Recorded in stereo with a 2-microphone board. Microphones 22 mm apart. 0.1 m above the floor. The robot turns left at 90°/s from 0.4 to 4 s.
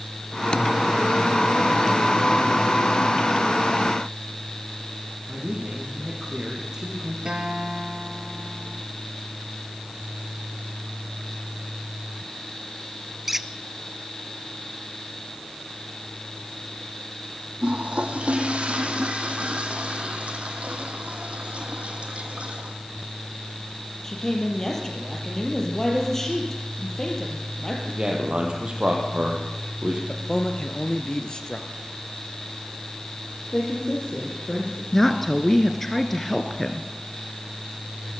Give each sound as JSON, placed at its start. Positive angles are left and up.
{"t": 5.3, "sound": "a man speaking", "side_deg": -20, "distance_m": 5.0}
{"t": 7.2, "sound": "a guitar", "side_deg": -40, "distance_m": 2.5}
{"t": 13.3, "sound": "a squeak", "side_deg": -15, "distance_m": 0.5}
{"t": 17.6, "sound": "a toilet flushing", "side_deg": -65, "distance_m": 1.9}
{"t": 24.0, "sound": "a woman speaking", "side_deg": 20, "distance_m": 3.5}
{"t": 27.9, "sound": "a man speaking", "side_deg": -40, "distance_m": 4.0}
{"t": 30.1, "sound": "a man speaking", "side_deg": 35, "distance_m": 1.6}
{"t": 33.5, "sound": "a woman speaking", "side_deg": 35, "distance_m": 5.5}
{"t": 34.9, "sound": "a woman speaking", "side_deg": 10, "distance_m": 1.1}